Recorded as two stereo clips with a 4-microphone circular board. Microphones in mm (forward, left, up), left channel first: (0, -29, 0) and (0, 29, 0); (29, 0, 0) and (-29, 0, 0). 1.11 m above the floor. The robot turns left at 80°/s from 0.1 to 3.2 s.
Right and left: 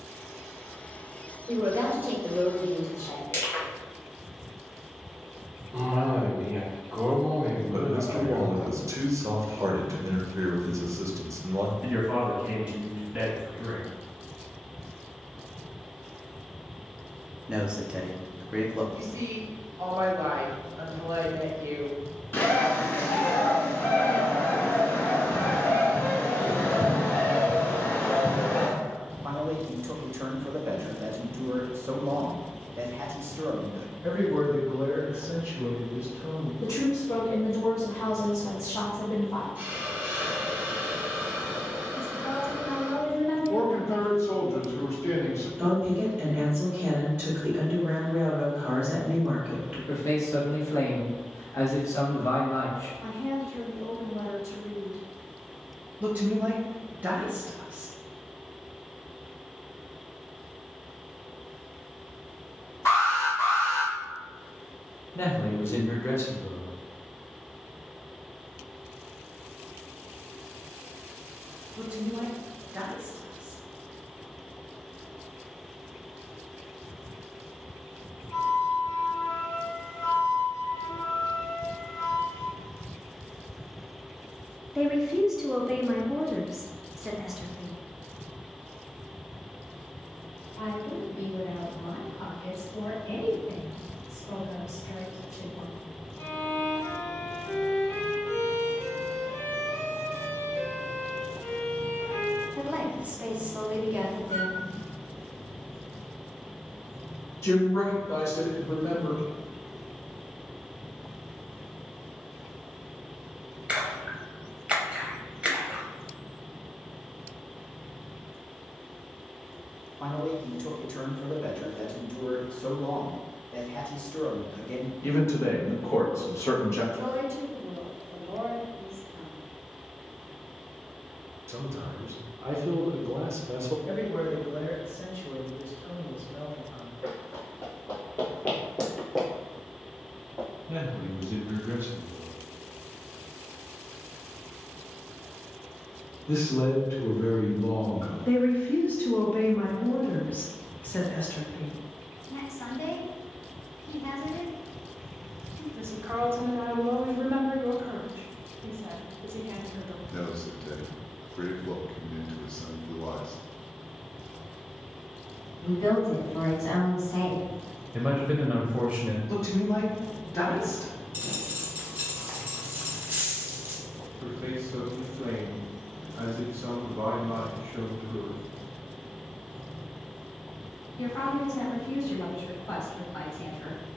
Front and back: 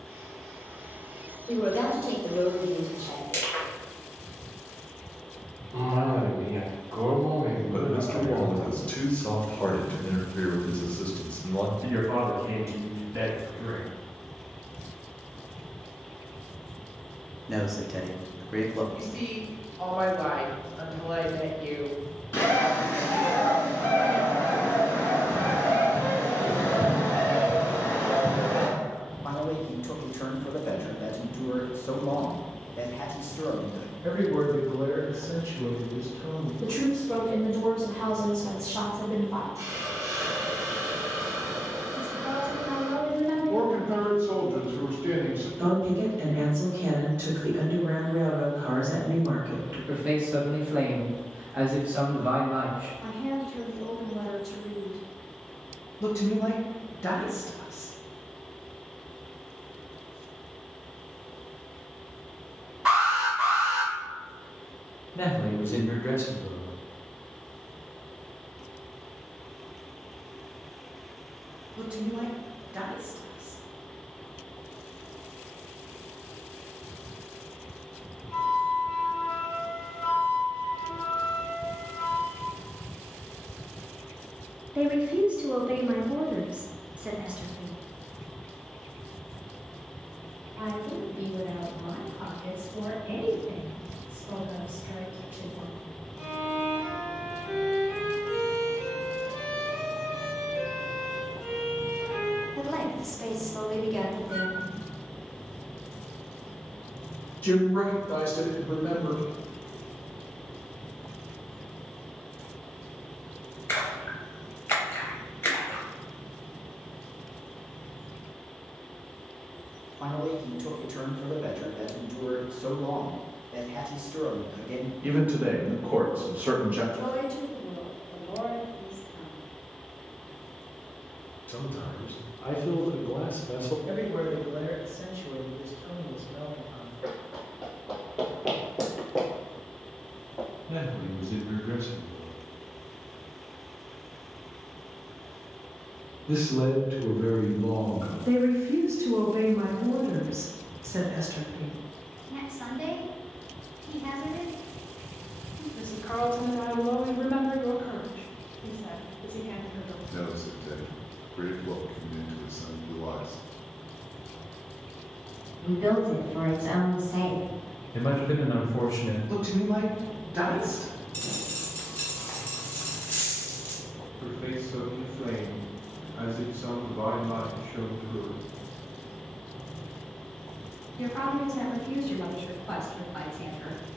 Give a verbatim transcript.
We were about to take the road leading to the chalet. Madre mía, ¿cómo But mister entraron? Walden was too soft-hearted to interfere with his assistants in life. Your father can't be that strict. No, said Teddy, with a grave look. You see, all my life, until I met you, Finally, he took a turn for the better that endured so long that Hattie Sterling could. Every word the glare accentuated his tone. The troops broke in the doors of houses whence shots had been fired. Four Confederate soldiers who were standing... Don Pickett and Ansel Cannon took the Underground Railroad cars at Newmarket. Her face suddenly flamed, as if some divine light. I handed her the open letter to read. Looked to me like dice does. Natalie was in her dressing room. Looked to me like dice does. They refuse to obey my orders, said Esther Lee. I wouldn't be without my pockets for anything, spoke up Striped Chipmunk. At length, the space slowly began to thin. Jim recognized it and remembered. Finally, he took a turn for the better that endured so long that Hattie Sterling could again... Even today, in the courts of certain gen... Joy to the world, the Lord is come. Sometimes, I fill a glass vessel... Everywhere the glare accentuated his tone was melancholy. Natalie was in her dressing room. This led to a very long conversation. They refuse to obey my orders, said Esther Lee. Next Sunday? He hazarded. Missus Carlton and I will always remember your courage, he said, as he handed her the letter. No, said Teddy. A grave look came into his son's blue eyes. We built it for its own sake. It might have been an unfortunate... Looked to me like dice. Her face suddenly flamed, as if some divine light shone through it. Your father has not refused your mother's request, replied Sanford.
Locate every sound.
1.5 s a woman speaking: 70° left, 1.4 m; by 3.2 s 65° right, 1.4 m
3.3 s crushing: 50° right, 1.3 m
5.7 s a cough: 155° left, 1.3 m
7.7 s a man speaking: 65° left, 0.7 m
11.8 s a man speaking: 155° left, 1.8 m
17.5 s a man speaking: 105° left, 0.6 m
18.9 s a woman speaking: 95° left, 0.9 m
22.3 s a bird: 45° right, 1.4 m
29.2 s a man speaking: 50° left, 0.7 m
34.0 s a man speaking: 155° left, 1.6 m
36.6 s a woman speaking: 80° right, 1.0 m
39.5 s a hiss: 155° left, 1.6 m
41.9 s a woman speaking: 120° right, 0.9 m
43.5 s a man speaking: 125° right, 1.6 m
45.6 s a woman speaking: 155° left, 1.3 m
49.9 s a man speaking: 115° right, 1.1 m
53.0 s a woman speaking: 85° right, 1.7 m
56.0 s a woman speaking: 35° left, 0.7 m
62.9 s an alarm: 110° right, 1.9 m
65.2 s a man speaking: 50° right, 0.8 m
71.8 s a woman speaking: 135° left, 0.7 m
78.3 s a flute: 70° right, 1.3 m
84.8 s a woman speaking: 165° left, 0.5 m
90.6 s a woman speaking: 115° right, 1.8 m
96.2 s a violin: 85° right, 1.7 m
102.6 s a woman speaking: 85° left, 0.7 m
104.3 s a flute: 110° right, 1.7 m
107.4 s a woman speaking: 65° right, 1.5 m
113.7 s a splash: 30° left, 0.8 m
120.0 s a man speaking: 135° right, 0.7 m
125.0 s a man speaking: 125° right, 0.9 m
126.9 s a woman speaking: 70° left, 0.6 m
131.5 s a man speaking: 60° left, 0.6 m
133.9 s a man speaking: 140° right, 1.3 m
137.0 s running footsteps: 95° right, 1.9 m; by 140.5 s 70° left, 1.4 m
140.7 s a man speaking: 140° left, 1.4 m
146.3 s a man speaking: 125° right, 1.6 m
148.3 s a woman speaking: 150° right, 0.8 m
152.3 s a woman speaking: 110° right, 0.8 m
155.8 s a woman speaking: 60° left, 0.6 m
160.1 s a man speaking: 25° right, 0.5 m
165.6 s a woman speaking: 115° right, 1.9 m
167.9 s a man speaking: 25° left, 0.6 m
169.3 s a woman speaking: 120° right, 1.7 m
171.1 s a dropped coin: 45° left, 0.9 m
174.2 s a man speaking: 130° left, 1.3 m
181.0 s a woman speaking: 80° right, 1.6 m